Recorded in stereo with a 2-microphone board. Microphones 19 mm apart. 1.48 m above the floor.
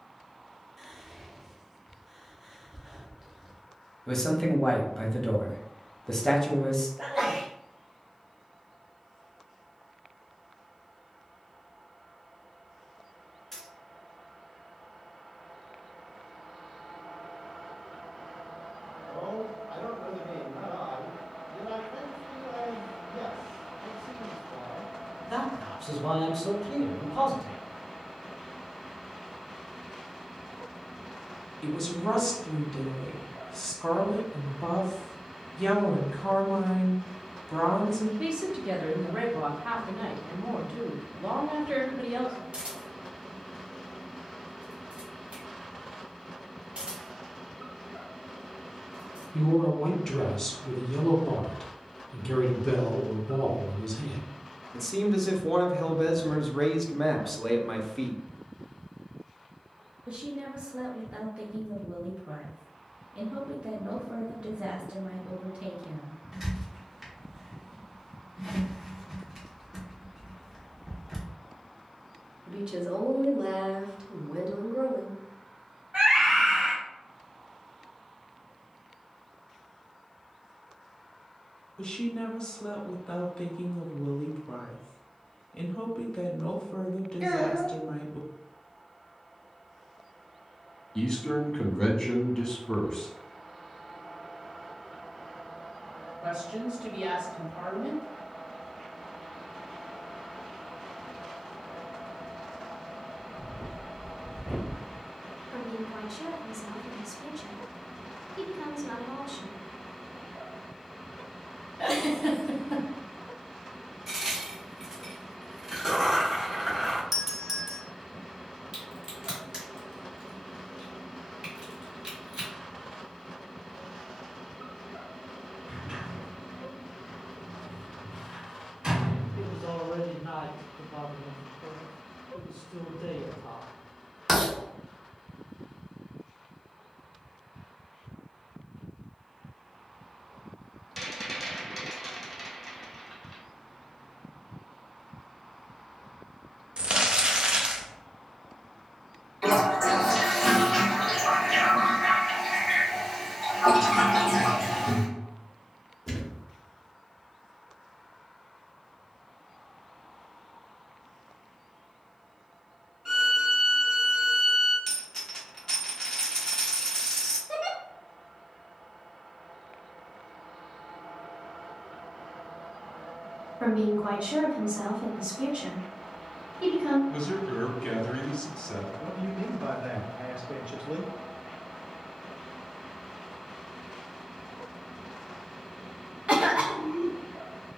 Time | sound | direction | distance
0.8 | whispering | 10° right (ahead or behind) | 0.6 m
4.1 | a man speaking | 20° left (ahead or behind) | 0.7 m
7.0 | a sneeze | 20° right (ahead or behind) | 1.0 m
13.5 | a dropped coin | 10° left (ahead or behind) | 1.5 m
19.1 | a man speaking | 35° right (ahead or behind) | 1.1 m
25.3 | a man speaking | 5° left (ahead or behind) | 1.0 m
31.6 | a woman speaking | 5° left (ahead or behind) | 0.8 m
38.2 | a woman speaking | 50° right (ahead or behind) | 0.7 m
42.5 | a camera shutter | 70° right (ahead or behind) | 1.0 m
49.3 | a man speaking | 15° left (ahead or behind) | 0.9 m
54.7 | a man speaking | centre (ahead or behind) | 0.5 m
60.1 | a woman speaking | 70° right (ahead or behind) | 0.6 m
66.3 | a squeak | 20° right (ahead or behind) | 0.9 m
72.5 | a woman speaking | 45° right (ahead or behind) | 0.7 m
75.9 | a scream | 75° right (ahead or behind) | 1.1 m
81.8 | a woman speaking | 35° left (ahead or behind) | 0.7 m
87.2 | a child speaking | 20° right (ahead or behind) | 0.7 m
91.0 | a man speaking | 20° left (ahead or behind) | 0.8 m
96.2 | a woman speaking | 55° right (ahead or behind) | 1.1 m
103.2 | breathing | 5° right (ahead or behind) | 1.3 m
105.5 | a woman speaking | 5° left (ahead or behind) | 0.7 m
111.8 | a giggle | centre (ahead or behind) | 0.8 m
114.1 | a crack | 25° right (ahead or behind) | 1.2 m
117.1 | a doorbell | 10° right (ahead or behind) | 0.9 m
118.7 | a crack | 35° right (ahead or behind) | 1.5 m
125.7 | a sliding door | 50° right (ahead or behind) | 2.0 m
129.3 | a man speaking | 35° left (ahead or behind) | 0.6 m
134.3 | writing | 20° right (ahead or behind) | 1.2 m
141.0 | a rattle | centre (ahead or behind) | 1.0 m
146.8 | crumpling | 50° right (ahead or behind) | 0.5 m
149.4 | a toilet flushing | centre (ahead or behind) | 0.9 m
156.1 | a thud | 5° left (ahead or behind) | 0.8 m
163.1 | a violin | 25° right (ahead or behind) | 1.1 m
164.9 | a dropped coin | 20° left (ahead or behind) | 0.8 m
167.5 | a giggle | 30° right (ahead or behind) | 1.5 m
173.6 | a woman speaking | 70° right (ahead or behind) | 1.2 m
177.1 | a man speaking | 55° left (ahead or behind) | 0.7 m
179.0 | a man speaking | 65° right (ahead or behind) | 0.8 m
186.3 | a cough | 70° right (ahead or behind) | 0.7 m